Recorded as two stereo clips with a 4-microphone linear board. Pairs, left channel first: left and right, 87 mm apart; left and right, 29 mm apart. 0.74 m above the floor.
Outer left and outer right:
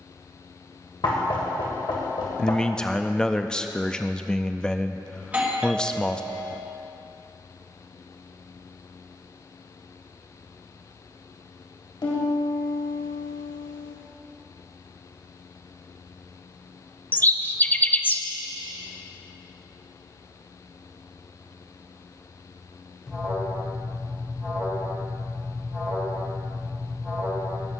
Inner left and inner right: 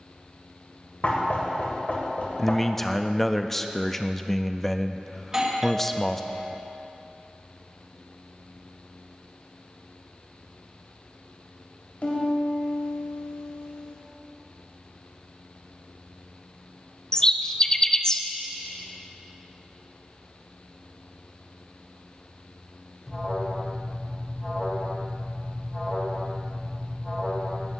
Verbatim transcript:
In the meantime, another excursion was being invented, one of small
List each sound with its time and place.
1.0 s knocking: 65° left (ahead or behind), 2.5 m
2.4 s a man speaking: 10° left (ahead or behind), 0.5 m
5.2 s a doorbell: 15° right (ahead or behind), 1.4 m
12.0 s a piano: 70° left (ahead or behind), 4 m
17.1 s a bird: 25° left (ahead or behind), 0.5 m
23.1 s an alarm: 10° right (ahead or behind), 5 m